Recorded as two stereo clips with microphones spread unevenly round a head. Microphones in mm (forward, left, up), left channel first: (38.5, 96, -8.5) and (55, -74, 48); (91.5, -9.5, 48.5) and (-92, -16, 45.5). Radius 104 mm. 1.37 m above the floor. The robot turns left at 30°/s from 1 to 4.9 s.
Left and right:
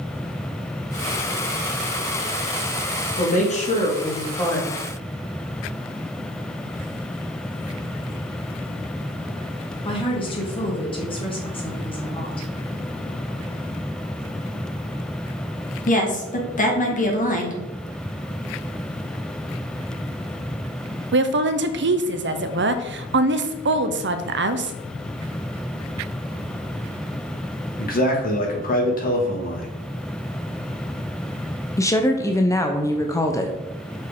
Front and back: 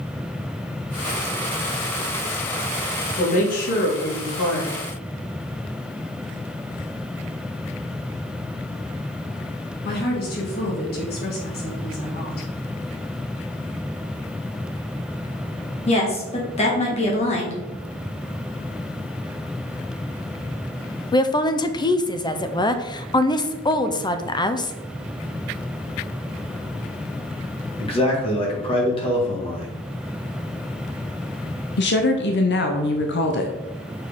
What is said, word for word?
So make sure it will be fine. My heart is too full of it to express myself as I want. Yes, but that might be a blind. We have fallen to pieces, as it were, on this old side of the house. Exactly like a private telephone line. He shuddered even now when you recalled it.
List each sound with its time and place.
3.2 s a woman speaking: 60° left, 2.0 m; by 4.7 s 10° left, 2.0 m
9.8 s a woman speaking: 40° left, 2 m
15.9 s a woman speaking: 60° left, 1.8 m
21.1 s a woman speaking: 65° right, 0.6 m
27.8 s a man speaking: 65° left, 1.8 m
31.8 s a woman speaking: 30° left, 0.6 m